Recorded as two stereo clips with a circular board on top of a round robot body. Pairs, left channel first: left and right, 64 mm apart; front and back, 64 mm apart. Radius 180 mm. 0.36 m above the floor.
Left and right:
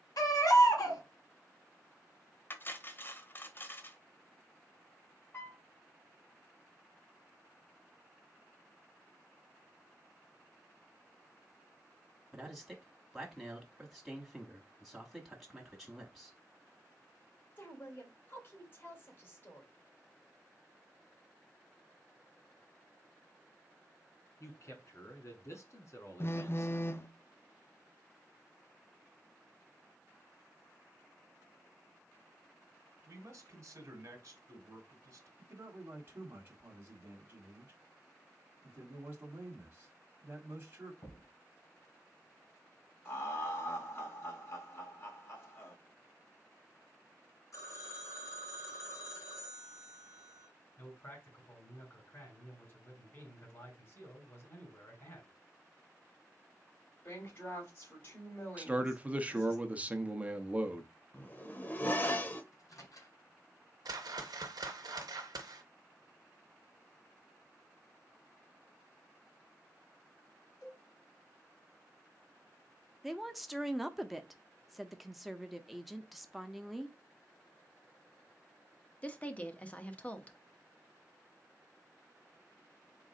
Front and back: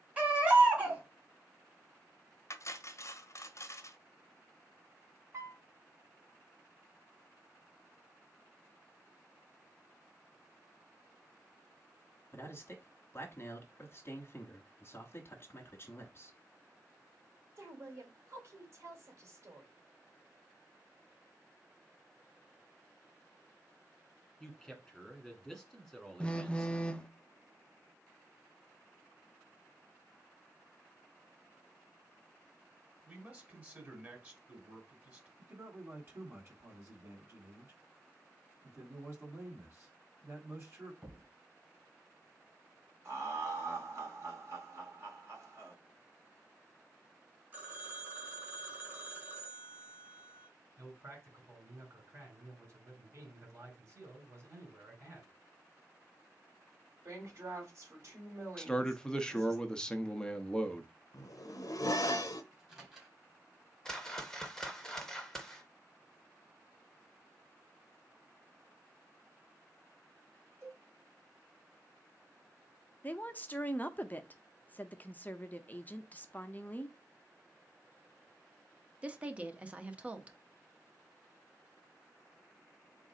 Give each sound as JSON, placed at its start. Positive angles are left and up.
{"t": 0.2, "sound": "a baby crying", "azimuth_deg": 110, "distance_m": 2.0}
{"t": 2.5, "sound": "cutlery clinking", "azimuth_deg": 35, "distance_m": 0.8}
{"t": 5.3, "sound": "a piano", "azimuth_deg": 140, "distance_m": 3.0}
{"t": 12.3, "sound": "a man speaking", "azimuth_deg": -5, "distance_m": 1.4}
{"t": 17.6, "sound": "a woman speaking", "azimuth_deg": 140, "distance_m": 2.5}
{"t": 24.4, "sound": "a man speaking", "azimuth_deg": 85, "distance_m": 2.0}
{"t": 26.2, "sound": "a phone buzzing", "azimuth_deg": 65, "distance_m": 0.6}
{"t": 33.1, "sound": "a man speaking", "azimuth_deg": -125, "distance_m": 1.7}
{"t": 35.4, "sound": "a man speaking", "azimuth_deg": -140, "distance_m": 1.7}
{"t": 41.0, "sound": "a thud", "azimuth_deg": 95, "distance_m": 1.8}
{"t": 43.0, "sound": "laughter", "azimuth_deg": 140, "distance_m": 2.0}
{"t": 47.5, "sound": "a phone ringing", "azimuth_deg": 120, "distance_m": 1.5}
{"t": 50.8, "sound": "a man speaking", "azimuth_deg": 140, "distance_m": 3.0}
{"t": 57.0, "sound": "a woman speaking", "azimuth_deg": 135, "distance_m": 2.5}
{"t": 58.6, "sound": "a man speaking", "azimuth_deg": -60, "distance_m": 0.9}
{"t": 61.1, "sound": "a zipper", "azimuth_deg": 25, "distance_m": 0.7}
{"t": 62.5, "sound": "a microwave", "azimuth_deg": 100, "distance_m": 2.0}
{"t": 63.9, "sound": "a whoosh", "azimuth_deg": -85, "distance_m": 0.9}
{"t": 70.6, "sound": "a cowbell", "azimuth_deg": 130, "distance_m": 2.0}
{"t": 73.0, "sound": "a woman speaking", "azimuth_deg": -5, "distance_m": 0.8}
{"t": 79.0, "sound": "a woman speaking", "azimuth_deg": 135, "distance_m": 0.9}